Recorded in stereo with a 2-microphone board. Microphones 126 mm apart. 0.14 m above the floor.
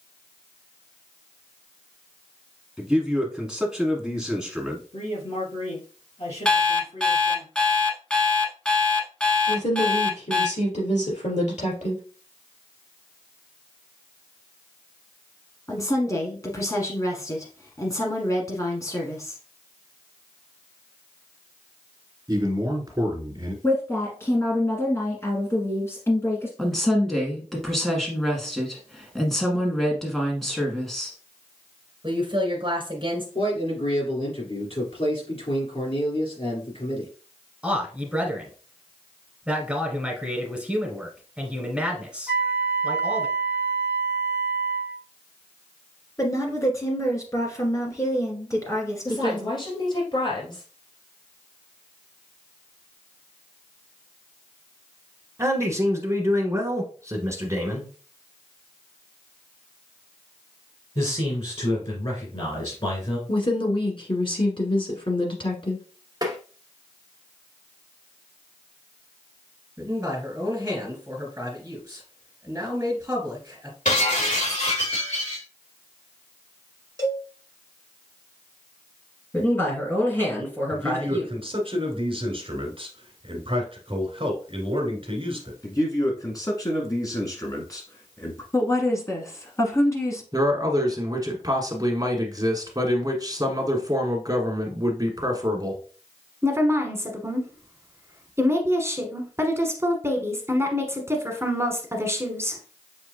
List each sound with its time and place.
2.8 s a man speaking: 5° right (ahead or behind), 1.2 m
4.9 s a man speaking: 60° left (ahead or behind), 3.5 m
6.5 s an alarm clock: 10° left (ahead or behind), 1.0 m
9.5 s a woman speaking: 65° left (ahead or behind), 3 m
15.7 s a woman speaking: 25° left (ahead or behind), 1.1 m
22.3 s a man speaking: 25° right (ahead or behind), 2.5 m
23.6 s a woman speaking: 20° left (ahead or behind), 1.4 m
26.6 s a woman speaking: 5° left (ahead or behind), 1.4 m
32.0 s a woman speaking: 45° right (ahead or behind), 1.7 m
33.4 s a man speaking: 50° left (ahead or behind), 2.5 m
37.6 s a man speaking: 5° right (ahead or behind), 1.0 m
42.3 s a flute: 10° right (ahead or behind), 0.7 m
46.2 s a woman speaking: 25° left (ahead or behind), 1.9 m
49.0 s a woman speaking: 40° left (ahead or behind), 2 m
55.4 s a man speaking: 25° right (ahead or behind), 1.2 m
61.0 s a man speaking: 45° left (ahead or behind), 2 m
63.3 s a woman speaking: 45° left (ahead or behind), 1.4 m
66.2 s tapping: 35° right (ahead or behind), 1.2 m
69.8 s a man speaking: 20° right (ahead or behind), 2.5 m
73.8 s breaking glass: 85° left, 3 m
77.0 s a cowbell: 30° right (ahead or behind), 1.8 m
79.3 s a man speaking: 15° left (ahead or behind), 2 m
80.7 s a man speaking: 50° right (ahead or behind), 1.5 m
85.6 s a man speaking: 30° left (ahead or behind), 1.2 m
88.5 s a woman speaking: 25° left (ahead or behind), 1.2 m
90.3 s a man speaking: 30° right (ahead or behind), 1.2 m
96.4 s a woman speaking: 20° right (ahead or behind), 1.0 m